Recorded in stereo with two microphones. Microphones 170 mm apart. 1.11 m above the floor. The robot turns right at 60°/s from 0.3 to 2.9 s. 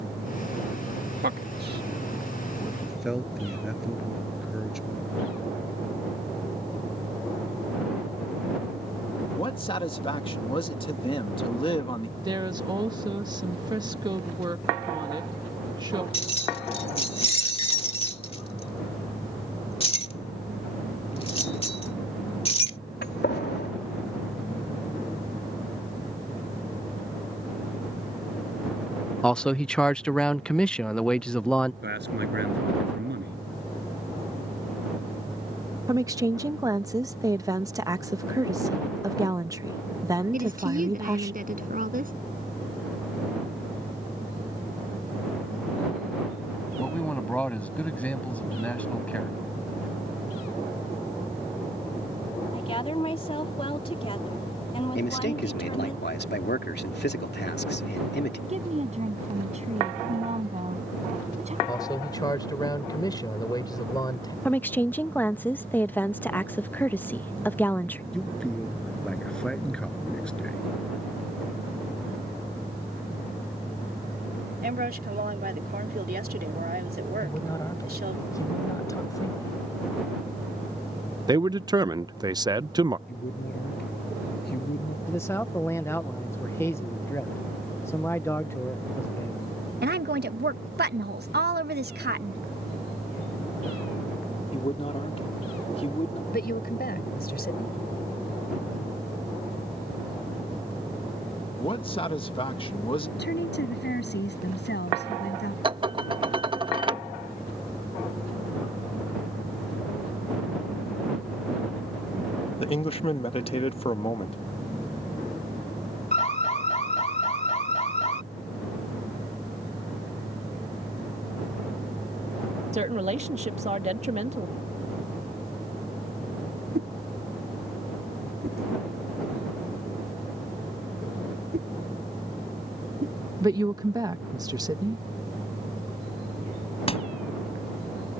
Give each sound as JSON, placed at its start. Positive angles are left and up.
{"t": 1.2, "sound": "a man speaking", "side_deg": -70}
{"t": 2.8, "sound": "a man speaking", "side_deg": 5}
{"t": 9.3, "sound": "a man speaking", "side_deg": 30}
{"t": 12.2, "sound": "a woman speaking", "side_deg": -25}
{"t": 16.1, "sound": "keys jangling", "side_deg": 35}
{"t": 23.0, "sound": "a gunshot", "side_deg": 75}
{"t": 29.2, "sound": "a man speaking", "side_deg": 5}
{"t": 31.8, "sound": "a man speaking", "side_deg": -80}
{"t": 35.9, "sound": "a woman speaking", "side_deg": -20}
{"t": 40.3, "sound": "a woman speaking", "side_deg": -55}
{"t": 46.8, "sound": "a man speaking", "side_deg": 10}
{"t": 52.5, "sound": "a woman speaking", "side_deg": 35}
{"t": 55.0, "sound": "a man speaking", "side_deg": 75}
{"t": 58.5, "sound": "a woman speaking", "side_deg": -40}
{"t": 61.7, "sound": "a man speaking", "side_deg": 25}
{"t": 64.5, "sound": "a woman speaking", "side_deg": 10}
{"t": 68.1, "sound": "a man speaking", "side_deg": 5}
{"t": 74.6, "sound": "a woman speaking", "side_deg": -60}
{"t": 77.2, "sound": "a man speaking", "side_deg": 20}
{"t": 81.3, "sound": "a man speaking", "side_deg": -25}
{"t": 83.1, "sound": "a man speaking", "side_deg": 75}
{"t": 85.1, "sound": "a man speaking", "side_deg": 15}
{"t": 89.8, "sound": "a woman speaking", "side_deg": -70}
{"t": 94.5, "sound": "a man speaking", "side_deg": 35}
{"t": 96.3, "sound": "a woman speaking", "side_deg": 65}
{"t": 101.6, "sound": "a man speaking", "side_deg": 30}
{"t": 103.2, "sound": "a woman speaking", "side_deg": 85}
{"t": 105.6, "sound": "dishes clattering", "side_deg": -30}
{"t": 112.6, "sound": "a man speaking", "side_deg": 35}
{"t": 116.1, "sound": "an alarm", "side_deg": 40}
{"t": 122.7, "sound": "a woman speaking", "side_deg": -40}
{"t": 126.7, "sound": "a whoosh", "side_deg": -65}
{"t": 133.4, "sound": "a woman speaking", "side_deg": -20}
{"t": 136.9, "sound": "a door slam", "side_deg": 35}